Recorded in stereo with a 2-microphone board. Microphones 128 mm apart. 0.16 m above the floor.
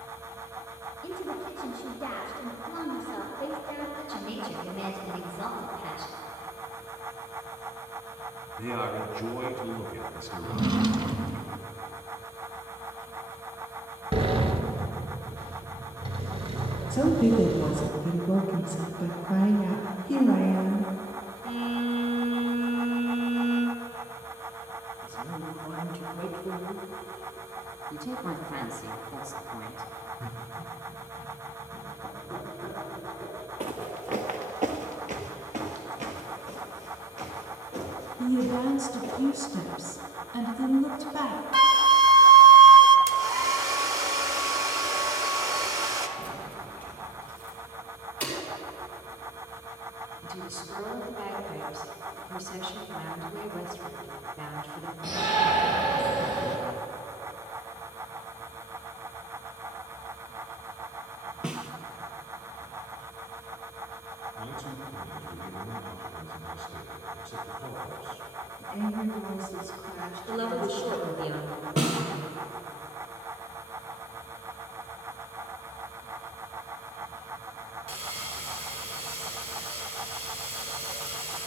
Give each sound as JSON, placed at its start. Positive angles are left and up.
{"t": 1.0, "sound": "a woman speaking", "side_deg": 20, "distance_m": 3.0}
{"t": 4.0, "sound": "a woman speaking", "side_deg": -15, "distance_m": 4.0}
{"t": 8.6, "sound": "a man speaking", "side_deg": -20, "distance_m": 1.1}
{"t": 10.4, "sound": "a drawer", "side_deg": -35, "distance_m": 0.5}
{"t": 14.1, "sound": "a sliding door", "side_deg": -50, "distance_m": 0.5}
{"t": 16.9, "sound": "a woman speaking", "side_deg": 10, "distance_m": 3.0}
{"t": 21.4, "sound": "a violin", "side_deg": -55, "distance_m": 0.7}
{"t": 25.0, "sound": "a man speaking", "side_deg": -15, "distance_m": 1.5}
{"t": 27.9, "sound": "a woman speaking", "side_deg": -20, "distance_m": 1.1}
{"t": 30.2, "sound": "laughter", "side_deg": -15, "distance_m": 1.6}
{"t": 33.6, "sound": "footsteps", "side_deg": -60, "distance_m": 0.7}
{"t": 38.2, "sound": "a woman speaking", "side_deg": -25, "distance_m": 1.5}
{"t": 41.5, "sound": "a flute", "side_deg": -40, "distance_m": 0.6}
{"t": 43.1, "sound": "a hair dryer", "side_deg": -30, "distance_m": 0.8}
{"t": 46.2, "sound": "keys jangling", "side_deg": 10, "distance_m": 3.0}
{"t": 50.2, "sound": "a woman speaking", "side_deg": -20, "distance_m": 1.5}
{"t": 55.0, "sound": "a shout", "side_deg": -35, "distance_m": 2.5}
{"t": 61.4, "sound": "a snare drum", "side_deg": -5, "distance_m": 0.9}
{"t": 64.4, "sound": "a man speaking", "side_deg": -50, "distance_m": 2.5}
{"t": 68.6, "sound": "a woman speaking", "side_deg": 20, "distance_m": 1.6}
{"t": 70.3, "sound": "a woman speaking", "side_deg": -45, "distance_m": 1.8}
{"t": 71.8, "sound": "a snare drum", "side_deg": -70, "distance_m": 2.0}
{"t": 77.9, "sound": "sawing", "side_deg": -55, "distance_m": 1.1}